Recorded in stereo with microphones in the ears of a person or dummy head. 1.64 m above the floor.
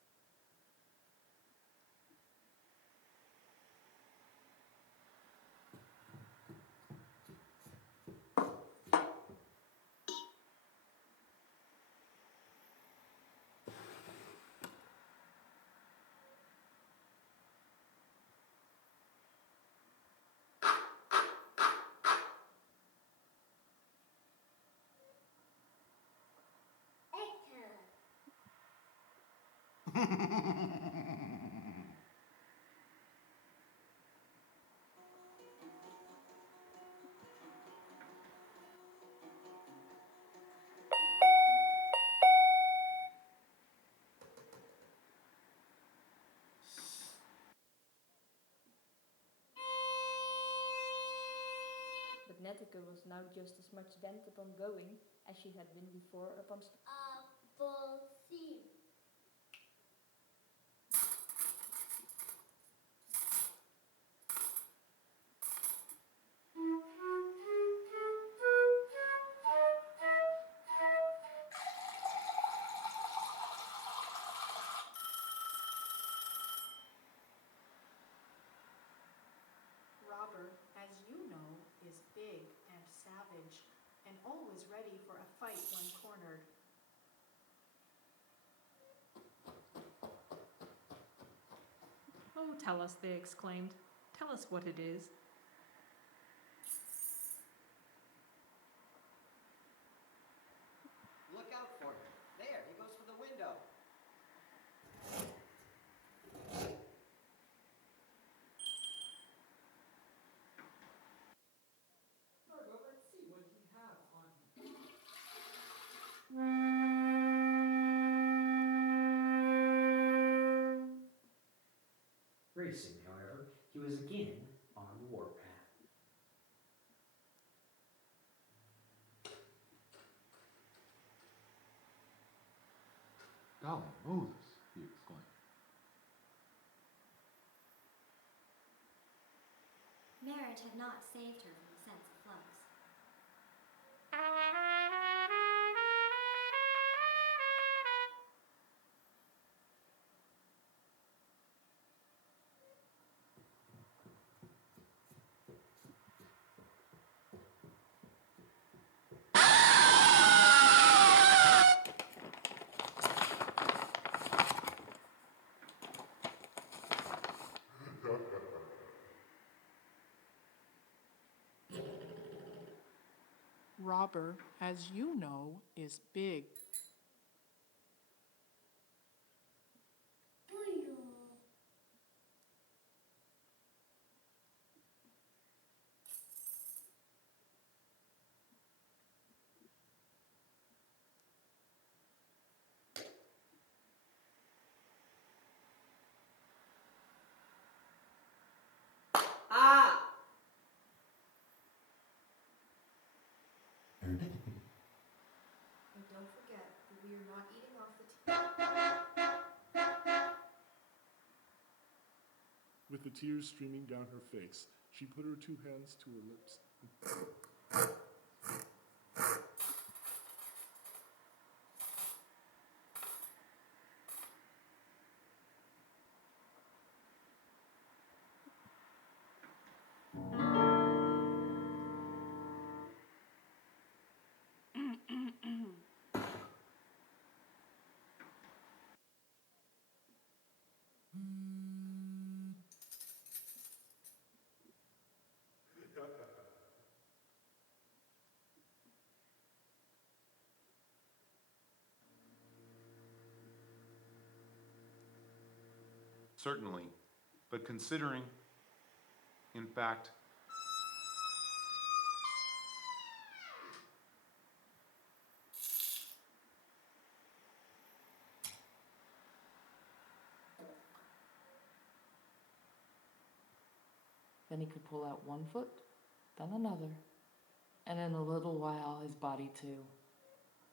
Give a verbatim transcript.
But Netteke was now just as much bent upon going as she had been before upon st- Apple theme. Robber, as you know, is big and savage, and always ready for a fight when cornered. Oh, tell us, they exclaimed. Tell us what it is. Look out for him. There, he goes for the window. Racing, however, he was again on the warpath. Golly Moses, he exclaimed. Marriage had not saved her from the sense of flux. Robber, as you know, is big. And don't forget that we are not eating off the table. With the tears streaming down her face, she put her two hands to her lips. Certainly, but considering, in fact, then he could pull out one foot, then another, and in a little while his body too.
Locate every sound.
5.7 s running footsteps: 15° right (ahead or behind), 3 m; by 9.4 s 25° right (ahead or behind), 5 m
8.4 s dishes clattering: 60° left (ahead or behind), 1.5 m
10.1 s a cowbell: 70° left (ahead or behind), 0.7 m
13.7 s a drawer: 50° left (ahead or behind), 1.1 m
20.6 s a clap: 75° left (ahead or behind), 4 m
27.1 s a child speaking: 10° left (ahead or behind), 4 m
29.9 s laughter: 80° left, 1.4 m
35.0 s a guitar: 30° right (ahead or behind), 6.5 m
40.9 s a chime: 10° right (ahead or behind), 0.6 m
44.1 s tapping: 50° right (ahead or behind), 6.5 m
46.6 s a hiss: 80° left, 6.5 m
49.6 s a violin: 30° left (ahead or behind), 4 m
52.3 s a woman speaking: 25° left (ahead or behind), 1.8 m
56.9 s singing: 65° left (ahead or behind), 4.5 m
59.5 s a finger snap: 40° left (ahead or behind), 2.5 m
60.9 s cutlery clinking: 60° right (ahead or behind), 1.8 m
66.5 s a flute: 55° right (ahead or behind), 6 m
71.5 s a running tap: 25° left (ahead or behind), 3 m
74.9 s a phone ringing: 80° left, 5.5 m
80.0 s a woman speaking: 65° left (ahead or behind), 4 m
85.5 s a dropped coin: 30° right (ahead or behind), 8 m
89.2 s running footsteps: 60° left (ahead or behind), 3 m; by 92.2 s 50° left (ahead or behind), 4 m
92.3 s a woman speaking: 70° right (ahead or behind), 1.3 m
96.6 s keys jangling: 15° right (ahead or behind), 6.5 m
101.3 s a man speaking: 65° left (ahead or behind), 3.5 m
104.8 s a zipper: 30° right (ahead or behind), 10 m
108.6 s a bell: 40° right (ahead or behind), 3.5 m
112.5 s a man speaking: 45° right (ahead or behind), 6 m
114.6 s a toilet flushing: 35° left (ahead or behind), 2.5 m
116.3 s a flute: 50° right (ahead or behind), 0.8 m
122.5 s a man speaking: 20° right (ahead or behind), 4.5 m
128.5 s footsteps: 55° left (ahead or behind), 2.5 m; by 133.5 s 70° left (ahead or behind), 5.5 m
133.6 s a man speaking: centre (ahead or behind), 1.2 m
140.2 s a woman speaking: 65° right (ahead or behind), 3 m
144.1 s a trumpet: 50° right (ahead or behind), 0.9 m
153.4 s running footsteps: 10° right (ahead or behind), 4.5 m; by 159.2 s 60° right (ahead or behind), 3.5 m
159.3 s a scream: 70° right (ahead or behind), 1.1 m
161.8 s crumpling: 20° left (ahead or behind), 0.6 m
167.7 s laughter: 85° left, 5 m
171.7 s cutlery clinking: 65° right (ahead or behind), 7.5 m
173.8 s a woman speaking: 45° left (ahead or behind), 0.5 m
176.6 s a bicycle bell: 20° right (ahead or behind), 3.5 m
180.5 s a child speaking: 65° right (ahead or behind), 6.5 m
186.1 s keys jangling: 20° right (ahead or behind), 1.6 m
193.0 s a clap: 60° right (ahead or behind), 8 m
199.1 s a scream: 10° right (ahead or behind), 2.5 m
204.0 s breathing: 50° left (ahead or behind), 3.5 m
205.9 s a woman speaking: 45° right (ahead or behind), 7.5 m
208.3 s a car horn: 50° right (ahead or behind), 9.5 m
212.9 s a man speaking: 60° right (ahead or behind), 0.7 m
217.0 s sawing: 60° right (ahead or behind), 0.9 m
219.6 s cutlery clinking: 10° left (ahead or behind), 4 m
230.1 s a piano: 55° left (ahead or behind), 4 m
234.7 s throat clearing: 10° left (ahead or behind), 0.6 m
236.1 s a thud: 15° left (ahead or behind), 1.5 m
241.1 s a phone buzzing: 65° right (ahead or behind), 1.4 m
242.7 s keys jangling: 75° left (ahead or behind), 3 m
245.7 s laughter: 85° left, 6 m
252.0 s a microwave: 65° left (ahead or behind), 1.9 m
256.4 s a man speaking: 10° right (ahead or behind), 1.1 m
260.5 s a squeak: 70° left (ahead or behind), 3 m
265.5 s a dropped coin: centre (ahead or behind), 2.5 m
268.4 s scissors: 25° right (ahead or behind), 9 m
270.6 s dripping: 40° right (ahead or behind), 9.5 m
274.5 s a woman speaking: 5° left (ahead or behind), 1.7 m